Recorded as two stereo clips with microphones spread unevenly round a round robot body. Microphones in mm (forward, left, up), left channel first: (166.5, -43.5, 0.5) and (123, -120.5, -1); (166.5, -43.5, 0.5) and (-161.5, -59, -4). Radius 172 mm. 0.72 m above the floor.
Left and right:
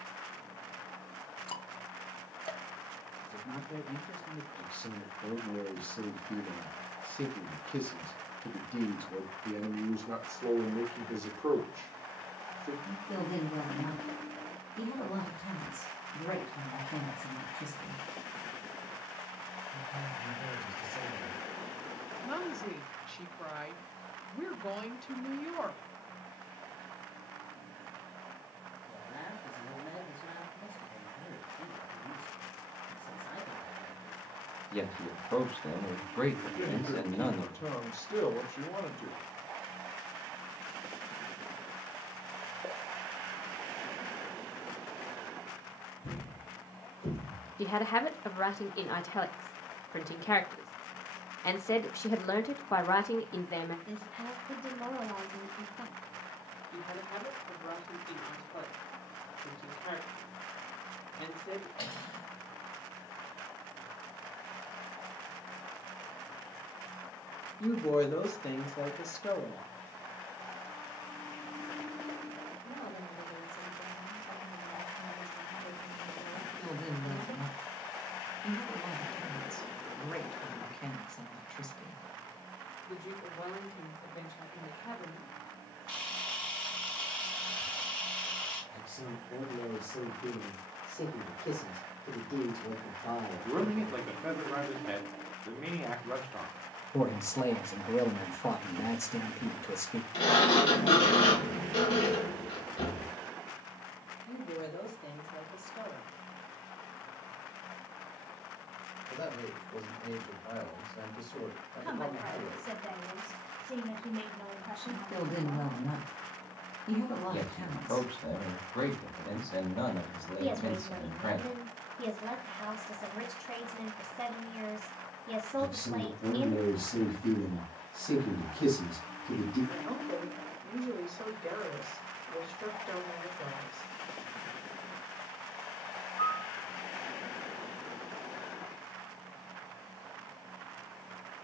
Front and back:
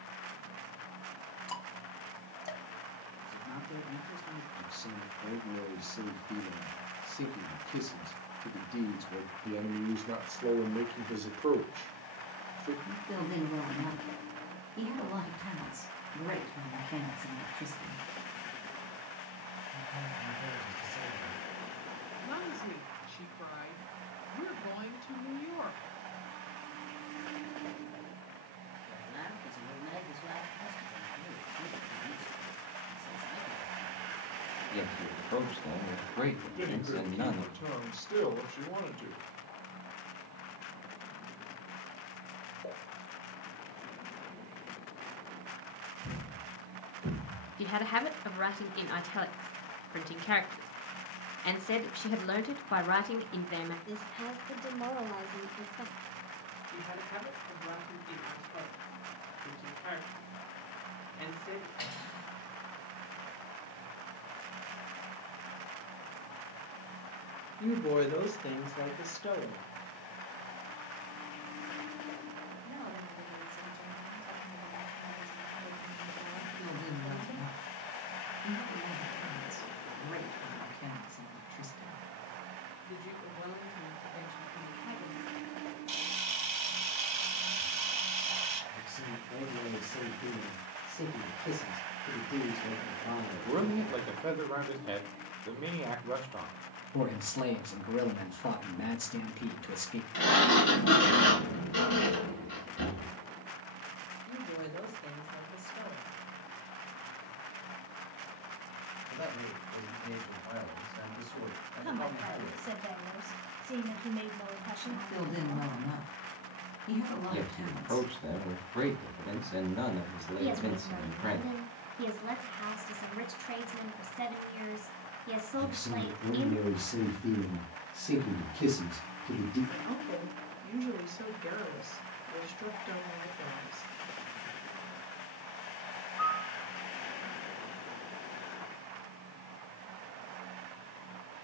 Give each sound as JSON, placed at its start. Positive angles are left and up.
{"t": 1.5, "sound": "ticking", "azimuth_deg": 35, "distance_m": 0.7}
{"t": 3.2, "sound": "a man speaking", "azimuth_deg": 0, "distance_m": 1.1}
{"t": 4.5, "sound": "a man speaking", "azimuth_deg": 5, "distance_m": 0.9}
{"t": 9.4, "sound": "a man speaking", "azimuth_deg": -125, "distance_m": 0.8}
{"t": 12.8, "sound": "a woman speaking", "azimuth_deg": 85, "distance_m": 1.8}
{"t": 19.7, "sound": "a man speaking", "azimuth_deg": 65, "distance_m": 4.0}
{"t": 22.2, "sound": "a woman speaking", "azimuth_deg": -25, "distance_m": 1.0}
{"t": 28.9, "sound": "a man speaking", "azimuth_deg": 110, "distance_m": 1.2}
{"t": 34.7, "sound": "a man speaking", "azimuth_deg": 30, "distance_m": 0.7}
{"t": 36.6, "sound": "a man speaking", "azimuth_deg": 50, "distance_m": 1.1}
{"t": 42.6, "sound": "a pop", "azimuth_deg": -25, "distance_m": 1.2}
{"t": 46.0, "sound": "a thud", "azimuth_deg": 85, "distance_m": 1.3}
{"t": 47.6, "sound": "a woman speaking", "azimuth_deg": 30, "distance_m": 0.6}
{"t": 53.9, "sound": "a woman speaking", "azimuth_deg": -85, "distance_m": 0.8}
{"t": 56.7, "sound": "a woman speaking", "azimuth_deg": 60, "distance_m": 3.5}
{"t": 61.8, "sound": "cutlery clinking", "azimuth_deg": 55, "distance_m": 2.0}
{"t": 67.6, "sound": "a woman speaking", "azimuth_deg": 60, "distance_m": 0.8}
{"t": 72.6, "sound": "a woman speaking", "azimuth_deg": 70, "distance_m": 2.5}
{"t": 76.3, "sound": "a woman speaking", "azimuth_deg": -20, "distance_m": 1.2}
{"t": 82.9, "sound": "a woman speaking", "azimuth_deg": 70, "distance_m": 2.0}
{"t": 85.9, "sound": "a camera shutter", "azimuth_deg": 115, "distance_m": 0.7}
{"t": 88.7, "sound": "a man speaking", "azimuth_deg": 70, "distance_m": 1.8}
{"t": 93.4, "sound": "a man speaking", "azimuth_deg": -145, "distance_m": 0.7}
{"t": 96.9, "sound": "a man speaking", "azimuth_deg": 30, "distance_m": 0.9}
{"t": 100.1, "sound": "a sliding door", "azimuth_deg": 60, "distance_m": 1.3}
{"t": 104.3, "sound": "a woman speaking", "azimuth_deg": 40, "distance_m": 1.8}
{"t": 109.1, "sound": "a man speaking", "azimuth_deg": 40, "distance_m": 2.5}
{"t": 111.8, "sound": "a woman speaking", "azimuth_deg": 170, "distance_m": 0.8}
{"t": 114.9, "sound": "a woman speaking", "azimuth_deg": 40, "distance_m": 1.2}
{"t": 117.3, "sound": "a man speaking", "azimuth_deg": 75, "distance_m": 1.9}
{"t": 120.4, "sound": "a woman speaking", "azimuth_deg": -140, "distance_m": 1.3}
{"t": 125.5, "sound": "a man speaking", "azimuth_deg": 75, "distance_m": 3.0}
{"t": 129.7, "sound": "a woman speaking", "azimuth_deg": -140, "distance_m": 1.0}
{"t": 136.2, "sound": "a piano", "azimuth_deg": 80, "distance_m": 2.5}